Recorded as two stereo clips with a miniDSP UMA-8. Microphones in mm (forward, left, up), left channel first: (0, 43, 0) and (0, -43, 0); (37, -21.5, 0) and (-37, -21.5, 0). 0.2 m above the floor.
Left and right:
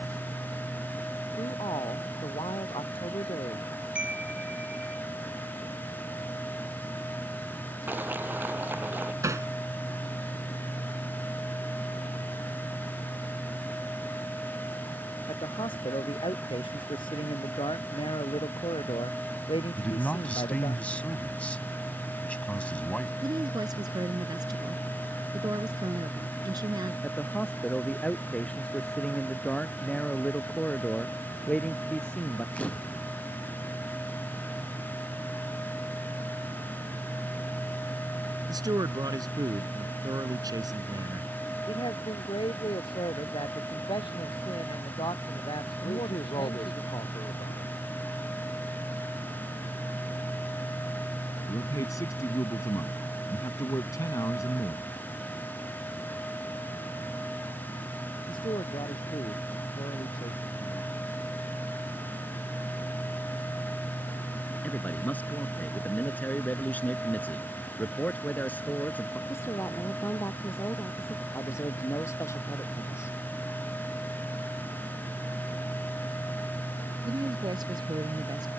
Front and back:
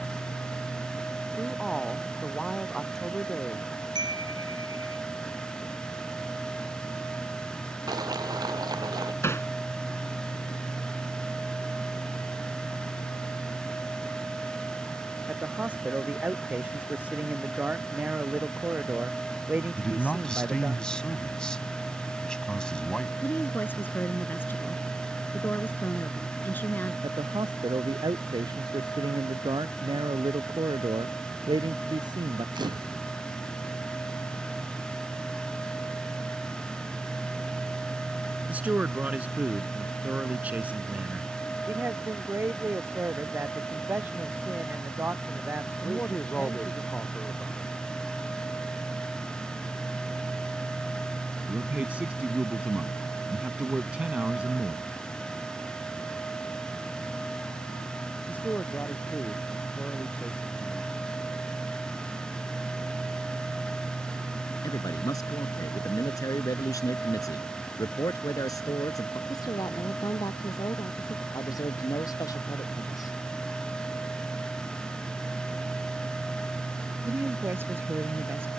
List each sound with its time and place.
1.4 s a woman speaking: 85° left
4.0 s a chime: 165° right
7.9 s a clap: 155° right
9.2 s hammering: 45° right
15.3 s a man speaking: 110° left
19.8 s a man speaking: 55° left
23.2 s a woman speaking: 60° right
27.0 s a man speaking: 170° left
32.5 s a camera shutter: 165° left
38.5 s a man speaking: 115° right
41.7 s a man speaking: 115° left
45.8 s a man speaking: 70° left
51.5 s a man speaking: 115° left
58.3 s a man speaking: 70° left
64.6 s a man speaking: 25° left
69.3 s a woman speaking: 30° left
71.3 s a man speaking: 35° left
77.0 s a woman speaking: 120° right